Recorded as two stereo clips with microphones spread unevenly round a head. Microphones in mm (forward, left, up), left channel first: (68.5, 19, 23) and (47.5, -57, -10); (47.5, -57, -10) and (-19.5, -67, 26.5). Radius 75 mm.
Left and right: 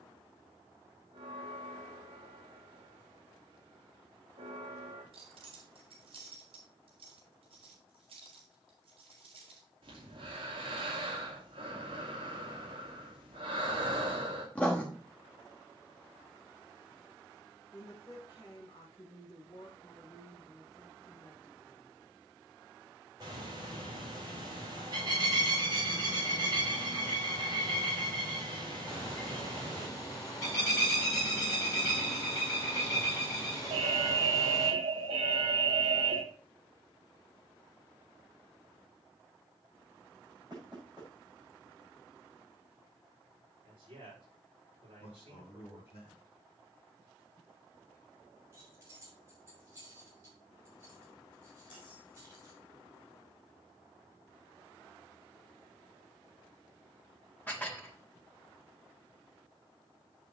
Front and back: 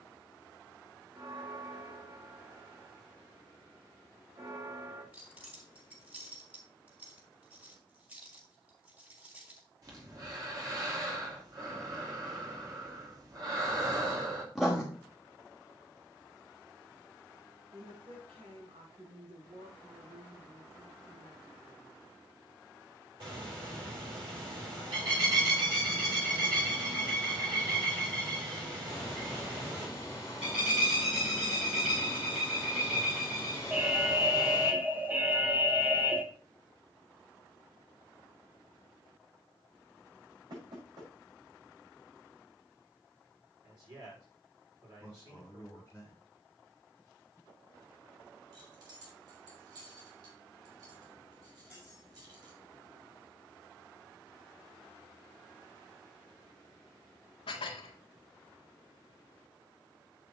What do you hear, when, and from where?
1.1 s a bell: 145° right, 3 m
5.1 s keys jangling: 115° right, 3.5 m
9.8 s breathing: 150° right, 2.5 m
14.6 s writing: 130° left, 1.2 m
17.7 s a woman speaking: 145° left, 1.6 m
23.2 s a bird: 175° right, 4.5 m
28.9 s a bird: 125° left, 2 m
33.7 s an alarm: 115° right, 1.3 m
40.5 s knocking: 175° right, 5.5 m
43.6 s a man speaking: 155° right, 5.5 m
45.0 s a man speaking: 110° left, 3 m
48.5 s keys jangling: 175° left, 2.5 m
51.7 s cutlery clinking: 110° left, 4 m
57.5 s dishes clattering: 20° left, 1.8 m